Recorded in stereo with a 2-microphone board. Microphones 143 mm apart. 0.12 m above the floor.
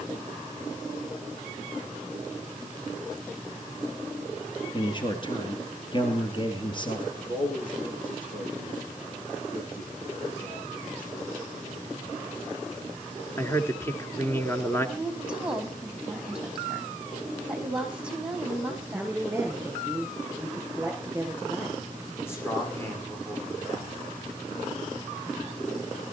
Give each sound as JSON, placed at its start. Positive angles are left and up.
{"t": 4.7, "sound": "a man speaking", "side_deg": 35, "distance_m": 2.5}
{"t": 7.2, "sound": "a man speaking", "side_deg": 75, "distance_m": 9.5}
{"t": 13.4, "sound": "a man speaking", "side_deg": 15, "distance_m": 1.4}
{"t": 15.0, "sound": "a woman speaking", "side_deg": -5, "distance_m": 4.0}
{"t": 18.9, "sound": "a woman speaking", "side_deg": -10, "distance_m": 7.5}
{"t": 22.2, "sound": "a man speaking", "side_deg": 15, "distance_m": 7.0}